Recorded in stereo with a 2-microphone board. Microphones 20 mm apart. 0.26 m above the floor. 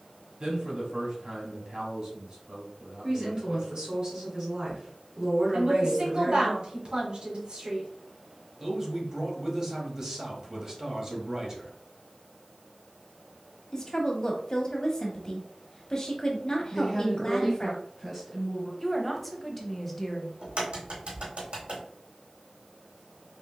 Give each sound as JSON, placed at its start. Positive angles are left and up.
{"t": 0.4, "sound": "a man speaking", "side_deg": -50, "distance_m": 2.0}
{"t": 3.0, "sound": "a woman speaking", "side_deg": -40, "distance_m": 2.5}
{"t": 5.5, "sound": "a woman speaking", "side_deg": -55, "distance_m": 2.0}
{"t": 8.6, "sound": "a man speaking", "side_deg": -30, "distance_m": 1.2}
{"t": 13.7, "sound": "a woman speaking", "side_deg": 40, "distance_m": 1.4}
{"t": 16.7, "sound": "a woman speaking", "side_deg": -10, "distance_m": 1.3}
{"t": 18.8, "sound": "a woman speaking", "side_deg": 5, "distance_m": 1.0}
{"t": 20.4, "sound": "a crack", "side_deg": -85, "distance_m": 2.5}